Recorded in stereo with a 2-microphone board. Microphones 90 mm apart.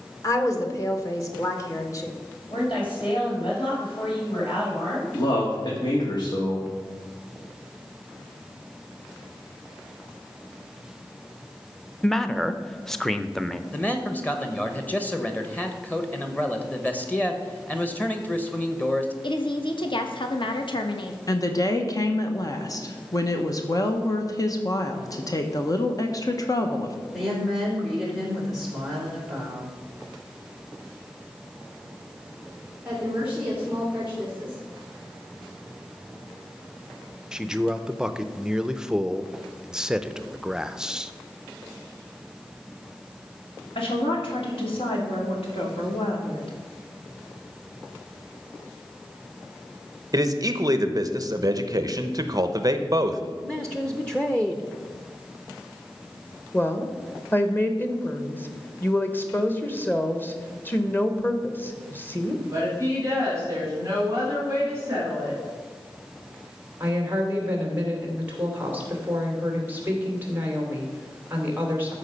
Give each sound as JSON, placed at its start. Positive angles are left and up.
{"t": 0.2, "sound": "a woman speaking", "side_deg": 35, "distance_m": 1.3}
{"t": 2.5, "sound": "a woman speaking", "side_deg": 75, "distance_m": 4.5}
{"t": 5.1, "sound": "a man speaking", "side_deg": 55, "distance_m": 1.9}
{"t": 12.0, "sound": "a man speaking", "side_deg": 0, "distance_m": 0.6}
{"t": 13.7, "sound": "a man speaking", "side_deg": 15, "distance_m": 1.0}
{"t": 19.2, "sound": "a woman speaking", "side_deg": 60, "distance_m": 1.0}
{"t": 21.3, "sound": "a woman speaking", "side_deg": 40, "distance_m": 1.0}
{"t": 27.1, "sound": "a woman speaking", "side_deg": 0, "distance_m": 4.0}
{"t": 32.9, "sound": "a woman speaking", "side_deg": -15, "distance_m": 2.0}
{"t": 37.3, "sound": "a man speaking", "side_deg": -10, "distance_m": 0.5}
{"t": 43.8, "sound": "a woman speaking", "side_deg": 80, "distance_m": 2.5}
{"t": 50.1, "sound": "a man speaking", "side_deg": -40, "distance_m": 0.8}
{"t": 53.4, "sound": "a man speaking", "side_deg": 10, "distance_m": 0.6}
{"t": 56.5, "sound": "a woman speaking", "side_deg": 20, "distance_m": 1.0}
{"t": 62.5, "sound": "a woman speaking", "side_deg": -30, "distance_m": 3.5}
{"t": 66.8, "sound": "a woman speaking", "side_deg": -20, "distance_m": 2.5}